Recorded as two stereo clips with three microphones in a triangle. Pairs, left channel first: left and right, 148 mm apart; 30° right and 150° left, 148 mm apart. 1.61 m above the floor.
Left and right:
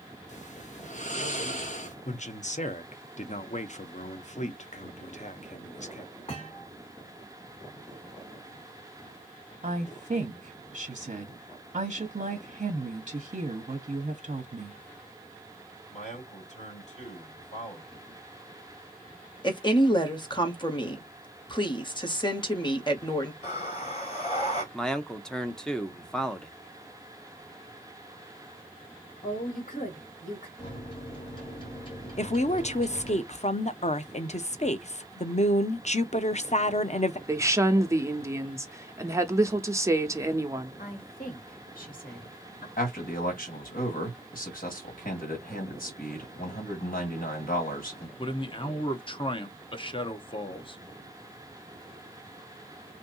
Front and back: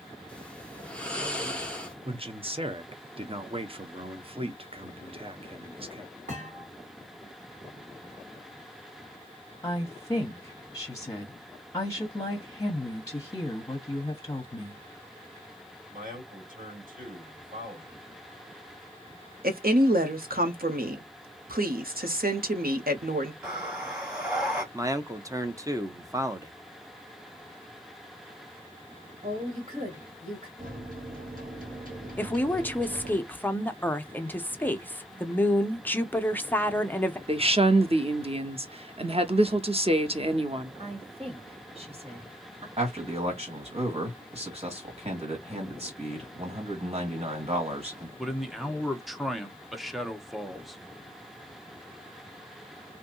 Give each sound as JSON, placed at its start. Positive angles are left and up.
{"t": 0.3, "sound": "snoring", "azimuth_deg": 50, "distance_m": 0.7}
{"t": 2.0, "sound": "a man speaking", "azimuth_deg": 110, "distance_m": 0.6}
{"t": 6.3, "sound": "a thud", "azimuth_deg": 130, "distance_m": 2.0}
{"t": 9.6, "sound": "a woman speaking", "azimuth_deg": -90, "distance_m": 0.7}
{"t": 15.9, "sound": "a man speaking", "azimuth_deg": 130, "distance_m": 1.7}
{"t": 19.4, "sound": "a woman speaking", "azimuth_deg": 145, "distance_m": 0.8}
{"t": 23.4, "sound": "breathing", "azimuth_deg": 70, "distance_m": 2.0}
{"t": 24.7, "sound": "a man speaking", "azimuth_deg": 170, "distance_m": 0.5}
{"t": 29.2, "sound": "a woman speaking", "azimuth_deg": 110, "distance_m": 1.5}
{"t": 30.6, "sound": "a microwave", "azimuth_deg": 145, "distance_m": 1.6}
{"t": 32.2, "sound": "a woman speaking", "azimuth_deg": 45, "distance_m": 0.5}
{"t": 37.3, "sound": "a woman speaking", "azimuth_deg": -160, "distance_m": 0.6}
{"t": 40.8, "sound": "a woman speaking", "azimuth_deg": 105, "distance_m": 1.4}
{"t": 42.8, "sound": "a man speaking", "azimuth_deg": 105, "distance_m": 1.8}
{"t": 48.2, "sound": "a man speaking", "azimuth_deg": 60, "distance_m": 0.6}